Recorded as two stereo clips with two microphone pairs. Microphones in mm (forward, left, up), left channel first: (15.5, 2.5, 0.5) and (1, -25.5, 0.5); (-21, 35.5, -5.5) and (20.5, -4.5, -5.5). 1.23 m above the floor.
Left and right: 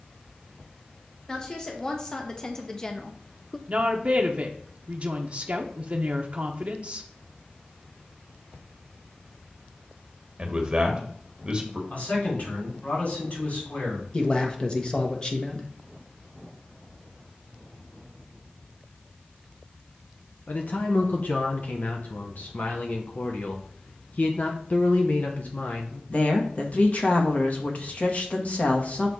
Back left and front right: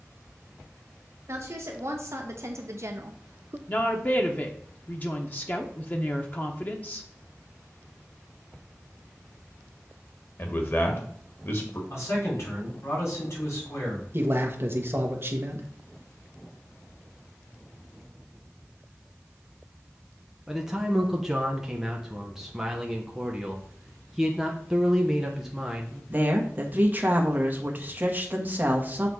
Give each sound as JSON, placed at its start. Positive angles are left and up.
{"t": 1.3, "sound": "a woman speaking", "azimuth_deg": -5, "distance_m": 1.8}
{"t": 3.7, "sound": "a woman speaking", "azimuth_deg": -170, "distance_m": 0.9}
{"t": 10.4, "sound": "a man speaking", "azimuth_deg": 180, "distance_m": 1.6}
{"t": 11.9, "sound": "a man speaking", "azimuth_deg": 105, "distance_m": 3.0}
{"t": 14.1, "sound": "a man speaking", "azimuth_deg": 0, "distance_m": 1.3}
{"t": 20.5, "sound": "a man speaking", "azimuth_deg": 45, "distance_m": 1.0}
{"t": 26.1, "sound": "a woman speaking", "azimuth_deg": 15, "distance_m": 1.5}